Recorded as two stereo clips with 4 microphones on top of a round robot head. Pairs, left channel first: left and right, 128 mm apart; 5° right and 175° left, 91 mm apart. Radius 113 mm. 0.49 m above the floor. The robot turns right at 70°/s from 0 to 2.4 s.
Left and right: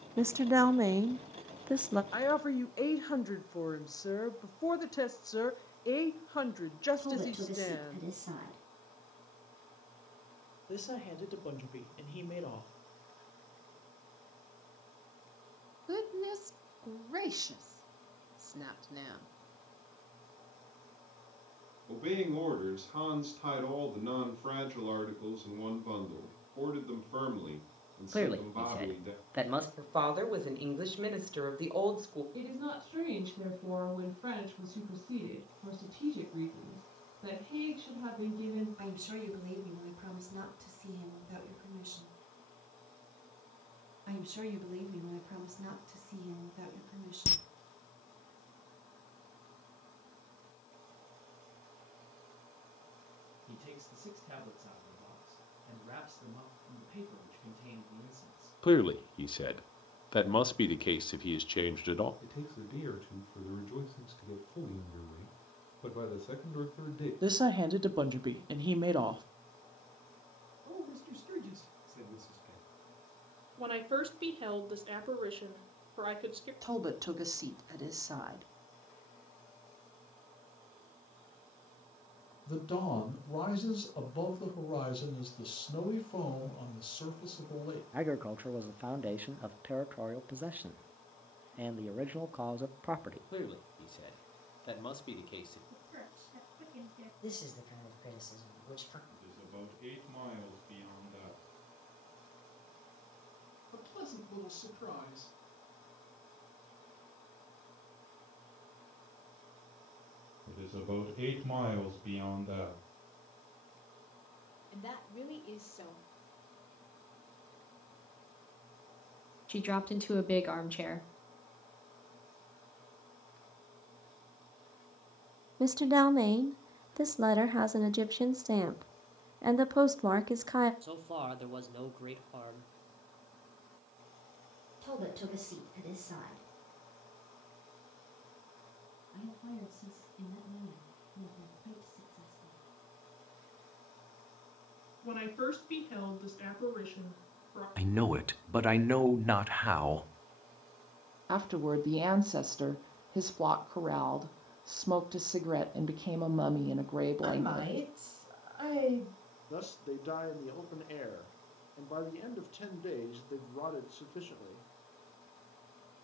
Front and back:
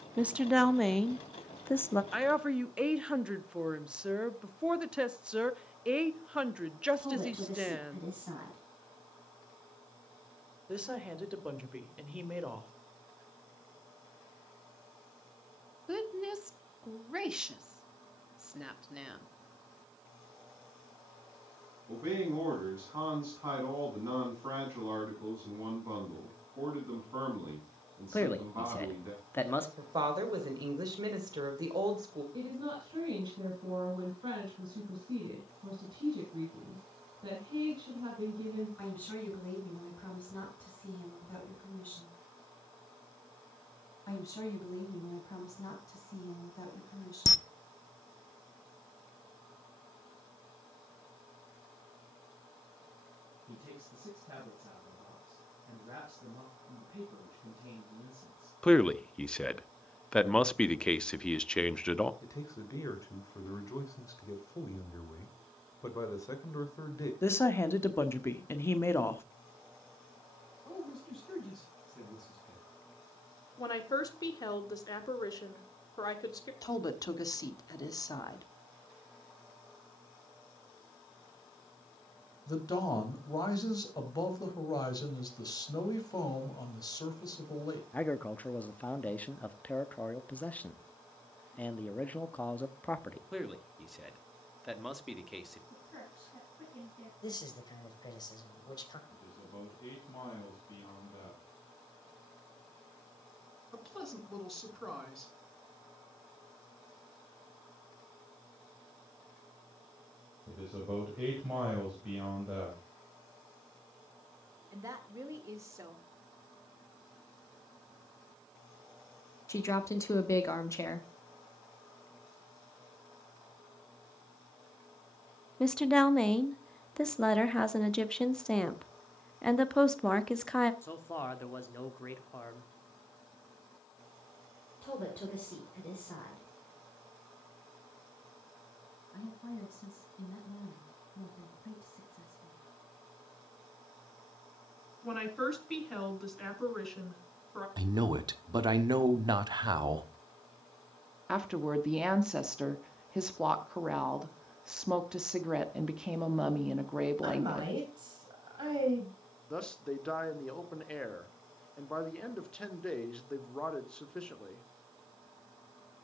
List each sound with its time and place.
0.2 s a woman speaking: 140° right, 0.8 m; by 2.0 s 10° right, 0.8 m
2.1 s a woman speaking: 85° left, 1.2 m; by 8.0 s 105° left, 1.2 m
7.0 s a woman speaking: 110° right, 5 m
10.7 s a woman speaking: 95° left, 2 m
15.9 s a woman speaking: 110° right, 1.2 m
21.9 s a man speaking: 115° right, 5.5 m
28.1 s a man speaking: 30° right, 1.4 m
29.8 s a woman speaking: 140° right, 2.5 m
32.3 s a woman speaking: 140° right, 4.5 m
38.8 s a woman speaking: 80° right, 7.5 m
44.1 s a woman speaking: 60° right, 3.5 m
47.3 s a camera shutter: 50° left, 0.5 m
53.5 s a man speaking: 120° right, 4.5 m
58.6 s a man speaking: 70° left, 0.8 m
62.2 s a man speaking: 45° left, 2.0 m
67.2 s a woman speaking: 55° right, 1.2 m
70.7 s a man speaking: 90° right, 6.5 m
73.6 s a woman speaking: 50° right, 1.6 m
76.6 s a woman speaking: 35° right, 1.3 m
82.5 s a man speaking: 40° left, 3 m
87.9 s a man speaking: 40° right, 0.9 m
93.3 s a man speaking: 85° left, 1.5 m
95.7 s a woman speaking: 85° right, 6.5 m
97.2 s a man speaking: 35° left, 3 m
99.1 s a man speaking: 65° right, 4 m
103.7 s a woman speaking: 85° left, 6.5 m
110.5 s a man speaking: 110° right, 3 m
114.7 s a woman speaking: 125° left, 1.8 m
119.5 s a woman speaking: 20° left, 1.3 m
125.6 s a woman speaking: 80° right, 0.9 m
130.8 s a man speaking: 65° right, 1.3 m
134.8 s a woman speaking: 75° right, 3 m
139.1 s a woman speaking: 60° left, 7 m
145.0 s a woman speaking: 80° left, 5 m
147.8 s a man speaking: 165° right, 1.0 m
151.3 s a woman speaking: 110° right, 0.9 m
157.2 s a woman speaking: 140° right, 4 m
159.5 s a man speaking: 75° left, 1.5 m